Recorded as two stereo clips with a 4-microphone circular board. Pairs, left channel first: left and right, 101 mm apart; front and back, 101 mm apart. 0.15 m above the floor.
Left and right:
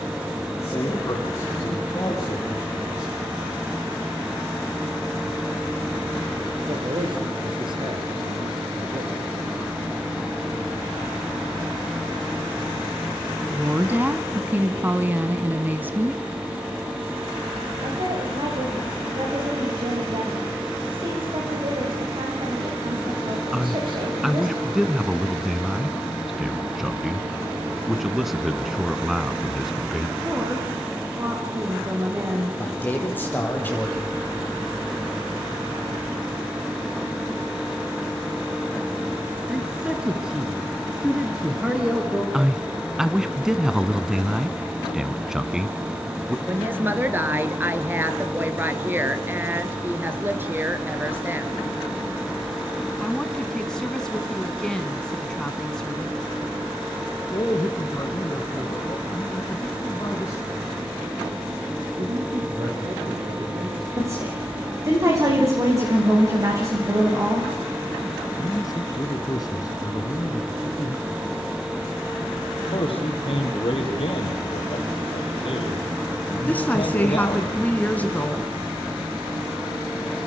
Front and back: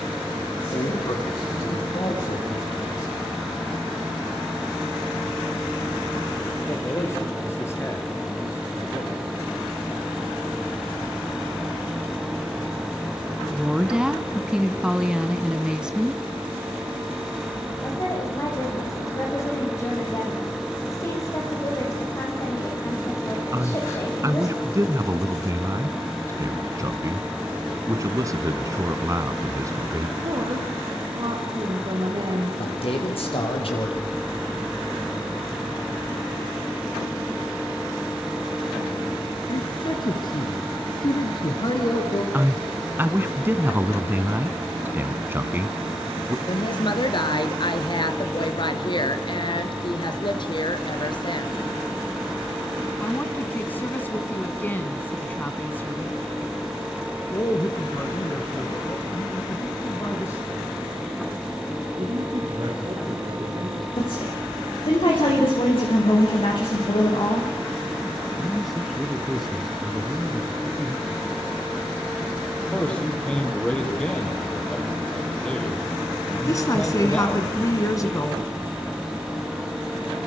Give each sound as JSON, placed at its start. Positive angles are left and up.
{"t": 0.6, "sound": "a man speaking", "azimuth_deg": 30, "distance_m": 8.0}
{"t": 6.7, "sound": "a man speaking", "azimuth_deg": -60, "distance_m": 3.5}
{"t": 13.5, "sound": "a woman speaking", "azimuth_deg": -115, "distance_m": 1.3}
{"t": 17.8, "sound": "a woman speaking", "azimuth_deg": -60, "distance_m": 9.5}
{"t": 23.5, "sound": "a man speaking", "azimuth_deg": -175, "distance_m": 1.3}
{"t": 30.2, "sound": "a woman speaking", "azimuth_deg": -145, "distance_m": 7.5}
{"t": 32.6, "sound": "a man speaking", "azimuth_deg": 20, "distance_m": 5.0}
{"t": 39.5, "sound": "a man speaking", "azimuth_deg": -15, "distance_m": 2.5}
{"t": 42.3, "sound": "a man speaking", "azimuth_deg": -165, "distance_m": 1.0}
{"t": 46.5, "sound": "a woman speaking", "azimuth_deg": -25, "distance_m": 2.0}
{"t": 53.0, "sound": "a woman speaking", "azimuth_deg": 20, "distance_m": 1.3}
{"t": 57.3, "sound": "a man speaking", "azimuth_deg": 50, "distance_m": 2.0}
{"t": 61.9, "sound": "a man speaking", "azimuth_deg": -135, "distance_m": 7.0}
{"t": 64.0, "sound": "a woman speaking", "azimuth_deg": -30, "distance_m": 10.0}
{"t": 68.4, "sound": "a man speaking", "azimuth_deg": 95, "distance_m": 1.4}
{"t": 72.6, "sound": "a man speaking", "azimuth_deg": 80, "distance_m": 4.0}
{"t": 76.5, "sound": "a woman speaking", "azimuth_deg": 25, "distance_m": 1.8}